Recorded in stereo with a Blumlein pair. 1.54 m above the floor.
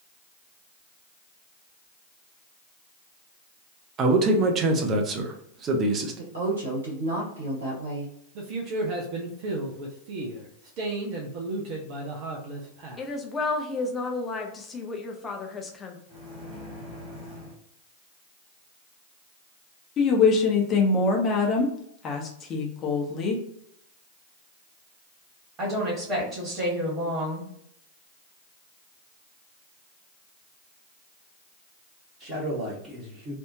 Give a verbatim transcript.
I will take my chance of that, sir, said the assistant. But Ojo did not feel that way. The future has been filled with fear, stained and polluted by the heartless past. It is well he is not alive to see what your father has come. Do you wish anything more, madam? Asked he coldly. I don't expect you'll stay here long. Shadowlike is you.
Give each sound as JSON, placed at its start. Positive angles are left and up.
{"t": 4.0, "sound": "a man speaking", "azimuth_deg": -30, "distance_m": 0.8}
{"t": 6.2, "sound": "a woman speaking", "azimuth_deg": -65, "distance_m": 2.0}
{"t": 8.3, "sound": "a man speaking", "azimuth_deg": -45, "distance_m": 0.7}
{"t": 13.0, "sound": "a woman speaking", "azimuth_deg": 20, "distance_m": 0.7}
{"t": 16.1, "sound": "a microwave", "azimuth_deg": -25, "distance_m": 1.6}
{"t": 20.0, "sound": "a woman speaking", "azimuth_deg": 30, "distance_m": 1.0}
{"t": 25.6, "sound": "a woman speaking", "azimuth_deg": -30, "distance_m": 1.8}
{"t": 32.2, "sound": "a man speaking", "azimuth_deg": -35, "distance_m": 1.6}